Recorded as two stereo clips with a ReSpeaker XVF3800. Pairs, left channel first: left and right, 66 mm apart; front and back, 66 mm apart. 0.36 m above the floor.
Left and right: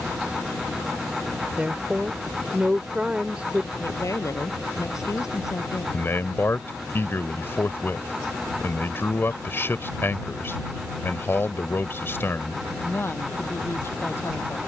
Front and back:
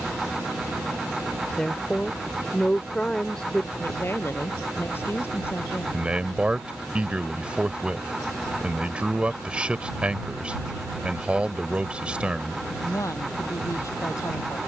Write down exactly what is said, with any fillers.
Therefore, no crimes could hurt their little. And they embarked eagerly forthwith, and they drew up the ship's anchors, and hauled the ropes astern. None could be reached by telephone.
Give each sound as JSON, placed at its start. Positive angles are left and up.
{"t": 1.6, "sound": "a woman speaking", "azimuth_deg": -55}
{"t": 3.8, "sound": "a woman speaking", "azimuth_deg": 50}
{"t": 5.9, "sound": "a man speaking", "azimuth_deg": 115}
{"t": 12.8, "sound": "a woman speaking", "azimuth_deg": 35}